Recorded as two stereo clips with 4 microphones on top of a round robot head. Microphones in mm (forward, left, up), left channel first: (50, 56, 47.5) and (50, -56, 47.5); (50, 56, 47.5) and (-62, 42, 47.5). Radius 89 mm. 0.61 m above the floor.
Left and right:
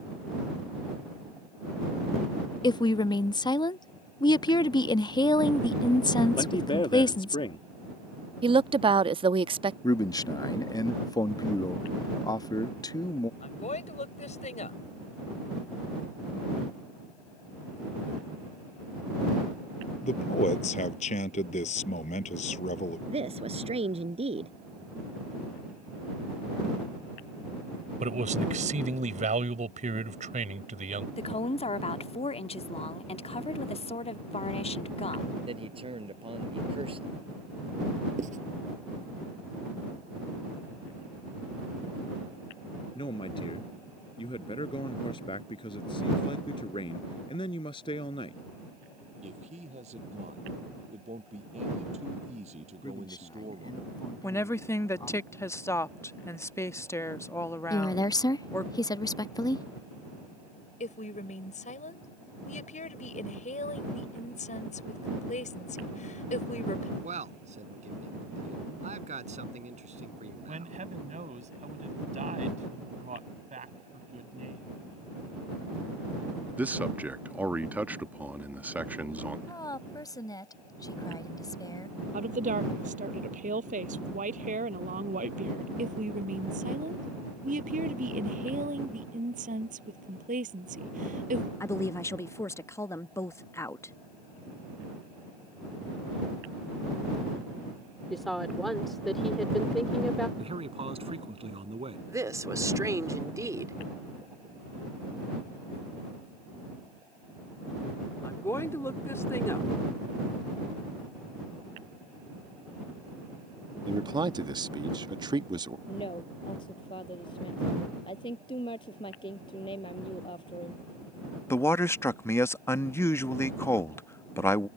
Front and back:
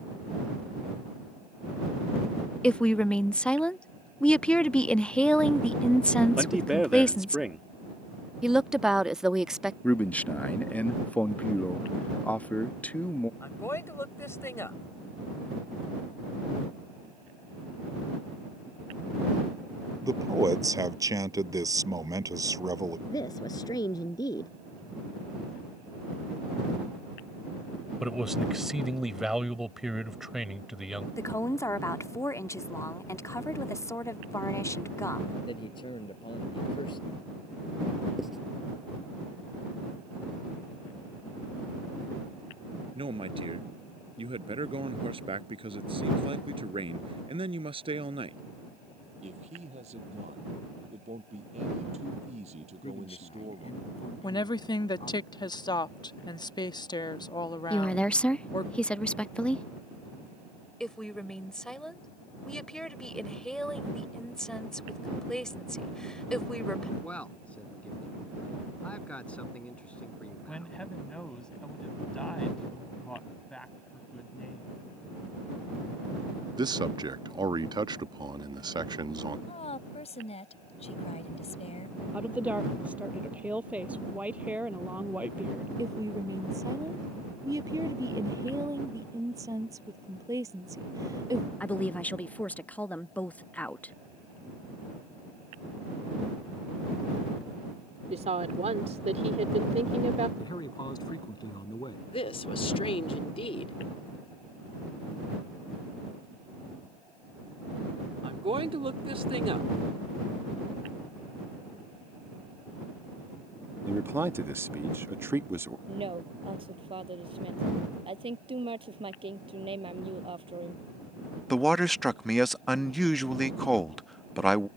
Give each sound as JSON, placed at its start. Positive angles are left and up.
{"t": 2.6, "sound": "a woman speaking", "azimuth_deg": 85}
{"t": 6.4, "sound": "a man speaking", "azimuth_deg": 105}
{"t": 8.4, "sound": "a woman speaking", "azimuth_deg": -90}
{"t": 9.8, "sound": "a man speaking", "azimuth_deg": 75}
{"t": 13.4, "sound": "a woman speaking", "azimuth_deg": 75}
{"t": 20.0, "sound": "a man speaking", "azimuth_deg": 125}
{"t": 23.1, "sound": "a woman speaking", "azimuth_deg": -60}
{"t": 28.0, "sound": "a man speaking", "azimuth_deg": -85}
{"t": 31.2, "sound": "a woman speaking", "azimuth_deg": 70}
{"t": 35.5, "sound": "a man speaking", "azimuth_deg": -50}
{"t": 38.2, "sound": "writing", "azimuth_deg": -85}
{"t": 43.0, "sound": "a man speaking", "azimuth_deg": 145}
{"t": 49.2, "sound": "a man speaking", "azimuth_deg": -130}
{"t": 52.8, "sound": "a man speaking", "azimuth_deg": 35}
{"t": 54.2, "sound": "a woman speaking", "azimuth_deg": 35}
{"t": 57.7, "sound": "a woman speaking", "azimuth_deg": 80}
{"t": 60.8, "sound": "a woman speaking", "azimuth_deg": 90}
{"t": 67.0, "sound": "a man speaking", "azimuth_deg": -75}
{"t": 70.5, "sound": "a man speaking", "azimuth_deg": -80}
{"t": 76.5, "sound": "a man speaking", "azimuth_deg": -160}
{"t": 79.5, "sound": "a woman speaking", "azimuth_deg": 30}
{"t": 82.1, "sound": "a woman speaking", "azimuth_deg": -90}
{"t": 85.8, "sound": "a woman speaking", "azimuth_deg": -105}
{"t": 91.6, "sound": "a woman speaking", "azimuth_deg": 65}
{"t": 98.1, "sound": "a woman speaking", "azimuth_deg": 180}
{"t": 100.4, "sound": "a man speaking", "azimuth_deg": -55}
{"t": 102.1, "sound": "a woman speaking", "azimuth_deg": -30}
{"t": 108.2, "sound": "a woman speaking", "azimuth_deg": 160}
{"t": 113.9, "sound": "a man speaking", "azimuth_deg": -115}
{"t": 115.9, "sound": "a woman speaking", "azimuth_deg": 145}
{"t": 121.5, "sound": "a man speaking", "azimuth_deg": 95}